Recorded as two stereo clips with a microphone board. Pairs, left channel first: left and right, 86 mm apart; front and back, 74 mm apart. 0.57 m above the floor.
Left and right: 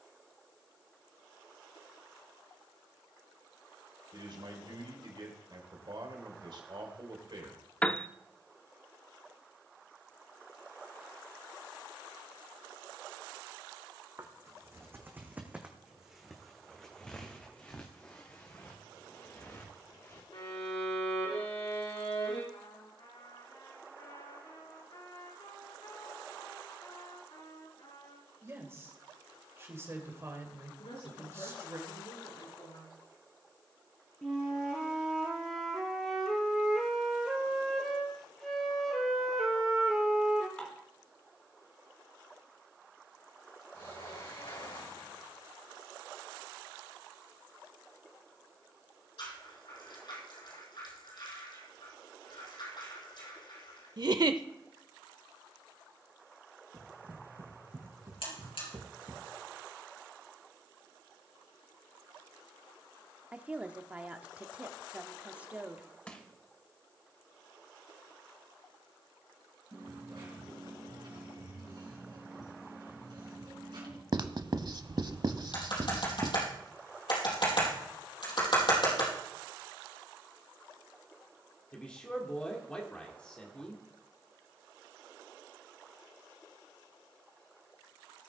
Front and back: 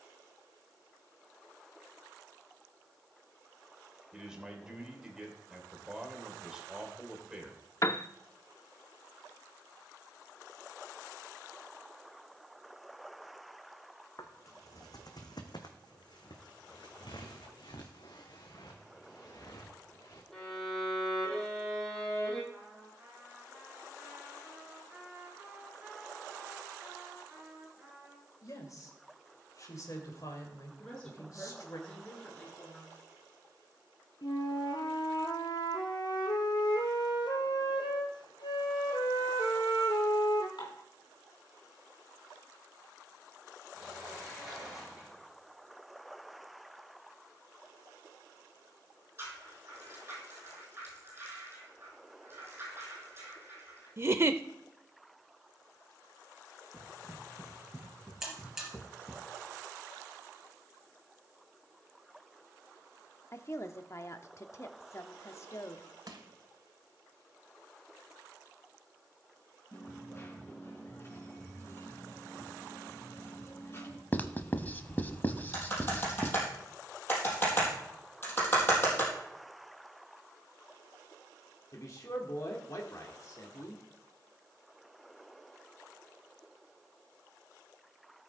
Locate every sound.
4.1 s a man speaking: 100° right, 3 m
7.8 s a piano: 20° left, 0.5 m
14.2 s footsteps: 40° right, 2 m; by 20.2 s 35° left, 4 m
20.3 s a violin: 80° left, 5.5 m
22.5 s a trumpet: 105° left, 5 m
28.4 s a woman speaking: 35° right, 3 m
30.8 s a woman speaking: 80° left, 7.5 m
34.2 s a flute: 5° left, 2.5 m
40.6 s dishes clattering: 15° left, 3.5 m
43.7 s a sliding door: 95° left, 6 m
49.2 s a rattle: 120° left, 5 m
54.0 s a giggle: 125° right, 0.6 m
56.7 s running footsteps: 100° right, 4 m; by 59.2 s 60° right, 2 m
58.2 s a buzzer: 95° left, 4.5 m
63.3 s a woman speaking: 25° right, 0.9 m
66.1 s crushing: 165° left, 1.6 m
69.7 s a dropped coin: 55° right, 3.5 m
74.1 s writing: 65° right, 0.7 m
75.5 s typing on a keyboard: 65° left, 5 m
81.7 s a man speaking: 15° left, 1.8 m